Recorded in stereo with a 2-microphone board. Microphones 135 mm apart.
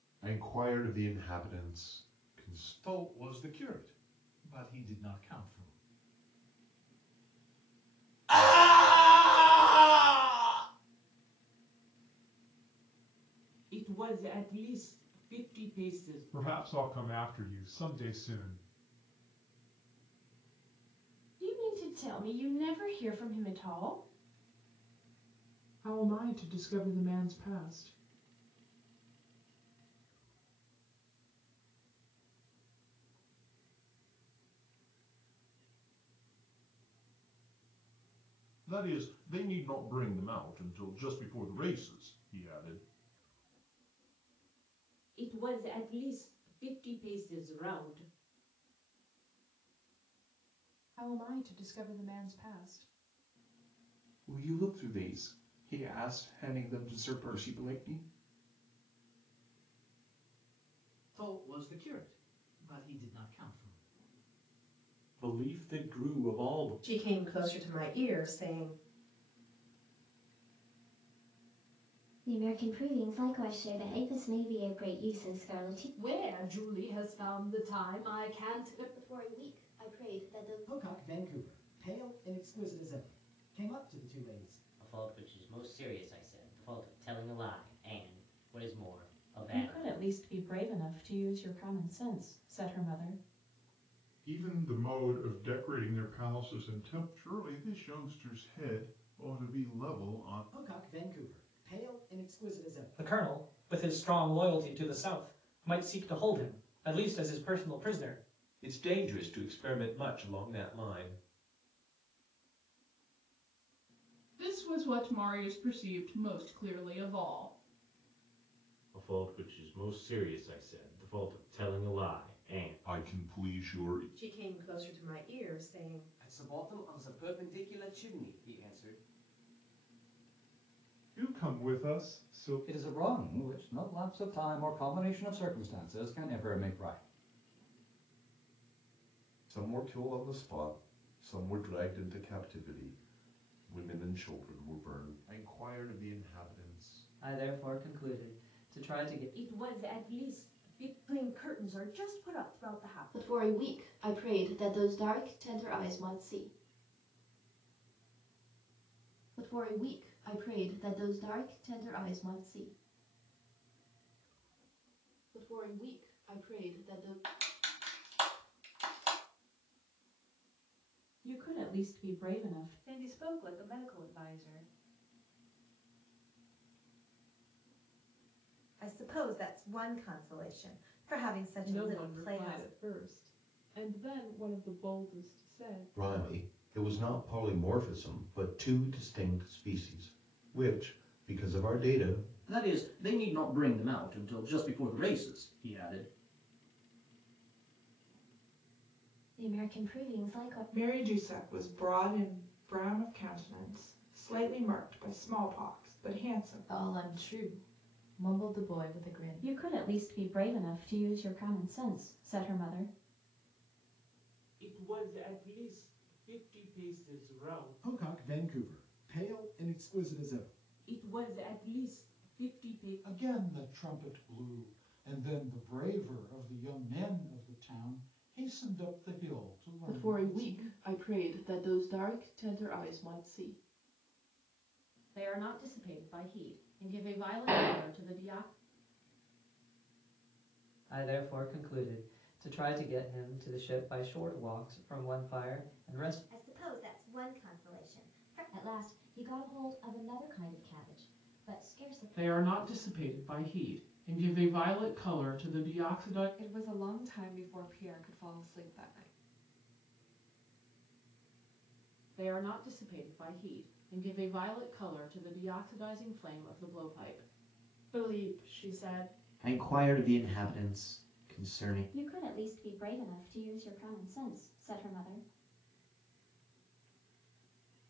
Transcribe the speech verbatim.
I inquired of the inhabitants. Consult was the curate, but he did not count for them. Ah! It was at least fifty paces. Perhaps I'll come after you someday soon. Do you mean to tell me you never hear from him at all? How am I to discover the man's past? That is, they need not bring them out until just before the races, he added. It was at least fifty paces round. How am I to discover the man's past? Will you look through these? He asked, handing them to Sir Percy Blakeney. Thult was the curate, but he did not count for him. The leaf that grew of all the... She came closer to my ear, saying, The American provings likewise show that Apis may be of great use in scarlet. Where Julie has found the time, I can't... But before a week, I prayed that the... Pocock Vancouver, pale and exquisite as ever, came up to the two ladies. A fault which is most serious, I said. The fault of telling a lie, and, what is more, of that... You could at least be brave enough to use your common sense, said her mother. Even the mode of decorating their palaces and temples. Surely this youngster's head ought to be level on... Pocock Vancouver, pale and exquisite as ever. The colonel, with his strong loyalty to the South, might seek to hold him, at least as his personal prisoner. It's dangerous to experiment much along that line. This was what Marius perceived most clearly of all. A fault which is most serious, I said. The fault of telling a lie, and... I can please your... She came closer to my ear, saying... At the bottom of the perpendicular chimney, he answered. You come with us, so... It is a wrong which not lapse of time or combination of circumstances can ever make right. Some were killed on the spot, some were dragged into captivity. Women and children were burned. I inquired of the inhabitants. I therefore concluded to try to get... It was at least fifteen curtains are just put up throughout the house. But for a week, I prayed that those dark, tender eyes might see. But for a week, I prayed that those dark, tender eyes might see. But for a week, I prayed that those... You could at least be brave enough. And he spoke like a medical advisor. I suppose that's one consolation for having such a no little playhouse. No one replied at first, and then one of the boldest said, Riley, it was not polymorphism, but two distinct species, which, because of our data... That is, they need not bring them out until just before the races, he added. The American provings like what... Mary Dusak was broad and brown of countenance, slightly marked by smallpox, but handsome. All untrue, mumbled the boy with a grin. You could at least be brave enough to use your common sense, said her mother. It was at least fifty paces round. Pocock Vancouver, pale and exquisite as ever. It was at least fifty paces... Again the trumpet blew, and then the braver of the young men of the town hastened up the hill to learn. But for a week I prayed that those dark, tender eyes might see. They are not dissipated by heat, and give a violent color to the diop. I therefore concluded to try to get him to the ship by short walks from one fire and rest. I suppose that's one consolation. At last he got hold of another kind of cabbage, but scarcely... They are not dissipated by heat, and give a violet color to the deoxidized... It was a long time before Pierre could fall asleep that night. They are not dissipated by heat, and give a violet color to the deoxidizing flame of the blowpipe. Philippe, she said. I inquired of the inhabitants concerning... You could at least be brave enough to use your common sense, said her mother.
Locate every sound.
0.2 s a man speaking: 40° right (ahead or behind), 1.7 m; by 2.7 s 20° left (ahead or behind), 1.4 m
2.8 s a man speaking: 10° left (ahead or behind), 1.0 m
8.3 s a scream: centre (ahead or behind), 1.2 m
13.7 s a woman speaking: 25° right (ahead or behind), 1.5 m
16.3 s a man speaking: 30° left (ahead or behind), 1.6 m
21.4 s a woman speaking: 10° right (ahead or behind), 1.2 m
25.8 s a woman speaking: 10° left (ahead or behind), 1.5 m
38.7 s a man speaking: 40° left (ahead or behind), 1.3 m
45.2 s a woman speaking: 25° left (ahead or behind), 1.0 m
51.0 s a woman speaking: 30° right (ahead or behind), 1.2 m
54.3 s a woman speaking: 25° right (ahead or behind), 1.0 m
61.2 s a man speaking: 30° right (ahead or behind), 2 m
65.2 s a man speaking: 20° right (ahead or behind), 1.1 m
66.8 s a woman speaking: 30° right (ahead or behind), 1.6 m
72.3 s a woman speaking: 30° right (ahead or behind), 1.3 m
76.0 s a woman speaking: 45° right (ahead or behind), 1.7 m
79.0 s a woman speaking: 10° left (ahead or behind), 1.2 m
80.7 s a man speaking: 30° left (ahead or behind), 1.3 m
84.8 s a man speaking: 5° right (ahead or behind), 1.5 m
89.5 s a woman speaking: centre (ahead or behind), 1.2 m
94.3 s a man speaking: 50° right (ahead or behind), 2.5 m
97.2 s a man speaking: 5° left (ahead or behind), 1.9 m
100.5 s a man speaking: 35° right (ahead or behind), 1.9 m
103.0 s a man speaking: 10° left (ahead or behind), 1.1 m
108.6 s a man speaking: 5° right (ahead or behind), 1.2 m
114.4 s a woman speaking: 60° right (ahead or behind), 2.5 m
118.9 s a man speaking: 40° right (ahead or behind), 2 m
122.8 s a man speaking: 5° left (ahead or behind), 1.2 m
124.2 s a woman speaking: 50° right (ahead or behind), 2.5 m
126.2 s a man speaking: 25° left (ahead or behind), 1.2 m
131.2 s a man speaking: 25° right (ahead or behind), 1.5 m
132.7 s a man speaking: 20° left (ahead or behind), 1.2 m
139.5 s a man speaking: 5° left (ahead or behind), 1.1 m
145.3 s a man speaking: 25° right (ahead or behind), 1.2 m
147.2 s a man speaking: 30° right (ahead or behind), 1.3 m
149.3 s a woman speaking: 15° right (ahead or behind), 1.4 m
151.1 s a woman speaking: 5° right (ahead or behind), 1.0 m
153.1 s a woman speaking: 10° right (ahead or behind), 1.7 m
159.4 s a woman speaking: 20° left (ahead or behind), 1.2 m
165.3 s a woman speaking: 50° right (ahead or behind), 1.9 m
167.2 s crushing: 60° right (ahead or behind), 1.4 m
171.2 s a woman speaking: 35° right (ahead or behind), 1.9 m
172.9 s a woman speaking: 20° right (ahead or behind), 1.1 m
178.8 s a woman speaking: 15° right (ahead or behind), 1.2 m
181.6 s a woman speaking: 40° right (ahead or behind), 1.7 m
186.0 s a man speaking: 25° right (ahead or behind), 1.6 m
192.5 s a man speaking: 20° left (ahead or behind), 1.4 m
199.4 s a woman speaking: 10° left (ahead or behind), 1.4 m
200.7 s a woman speaking: 45° right (ahead or behind), 1.9 m
206.7 s a woman speaking: 30° left (ahead or behind), 1.2 m
209.4 s a woman speaking: 15° right (ahead or behind), 1.2 m
214.6 s a woman speaking: 50° right (ahead or behind), 1.9 m
217.8 s a man speaking: 10° left (ahead or behind), 1.2 m
220.9 s a woman speaking: 20° left (ahead or behind), 1.3 m
223.0 s a woman speaking: 30° right (ahead or behind), 1.3 m
229.9 s a woman speaking: 15° right (ahead or behind), 1.0 m
235.2 s a woman speaking: 10° left (ahead or behind), 1.0 m
237.5 s a gunshot: 20° right (ahead or behind), 0.5 m
240.9 s a man speaking: 25° left (ahead or behind), 1.0 m
246.3 s a woman speaking: 50° right (ahead or behind), 2.5 m
248.5 s a woman speaking: 35° right (ahead or behind), 2.0 m
252.2 s a woman speaking: 5° right (ahead or behind), 1.9 m
256.4 s a woman speaking: centre (ahead or behind), 1.0 m
262.2 s a woman speaking: 30° right (ahead or behind), 1.6 m
267.9 s a woman speaking: 5° left (ahead or behind), 1.5 m
269.4 s a man speaking: 5° left (ahead or behind), 1.3 m
271.9 s a woman speaking: 20° left (ahead or behind), 1.0 m